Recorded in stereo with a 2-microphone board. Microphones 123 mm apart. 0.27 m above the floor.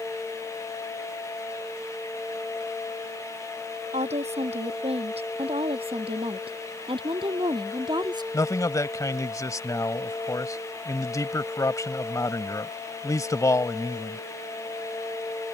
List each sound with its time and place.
3.9 s a woman speaking: 55° right (ahead or behind); by 8.2 s 35° right (ahead or behind)
8.3 s a man speaking: 25° left (ahead or behind)